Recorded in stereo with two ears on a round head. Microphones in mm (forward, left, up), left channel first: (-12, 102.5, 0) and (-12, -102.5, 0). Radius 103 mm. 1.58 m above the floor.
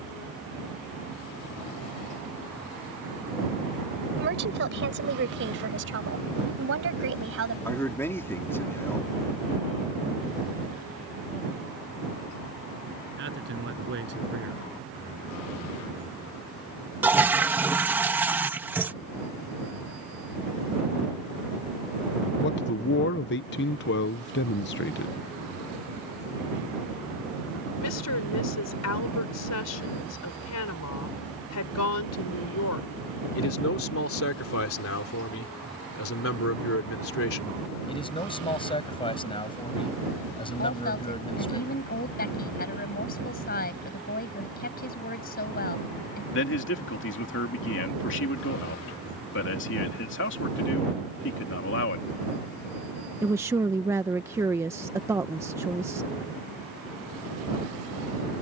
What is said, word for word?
The merchant felt handsomely repaid for his trouble, and wondered greatly how the... I heard many things in hell. Atherton led the way to the rear. What the War of eighteen twelve demonstrated. Mister and Missus Albert Sessions of Panama had gone to New York. It is no small sacrifice now for me, as a member of your administration. It is no small sacrifice now for me, as a Paul member of your administration. And even old Becky had a remorseful sigh for the boy who had kept his word so well. Then his difficulties with her began, for she would go out. But as he had his housework to do, he could not allow it. It was surely rather a curious, a thoughtless choice.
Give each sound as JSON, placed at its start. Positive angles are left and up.
{"t": 4.2, "sound": "a woman speaking", "side_deg": -50}
{"t": 7.7, "sound": "a man speaking", "side_deg": 10}
{"t": 13.2, "sound": "a man speaking", "side_deg": -50}
{"t": 17.0, "sound": "a toilet flushing", "side_deg": -10}
{"t": 22.4, "sound": "a man speaking", "side_deg": 50}
{"t": 27.8, "sound": "a woman speaking", "side_deg": 85}
{"t": 33.4, "sound": "a man speaking", "side_deg": 60}
{"t": 37.9, "sound": "a man speaking", "side_deg": 25}
{"t": 40.6, "sound": "a woman speaking", "side_deg": 40}
{"t": 46.3, "sound": "a man speaking", "side_deg": 55}
{"t": 53.2, "sound": "a woman speaking", "side_deg": -10}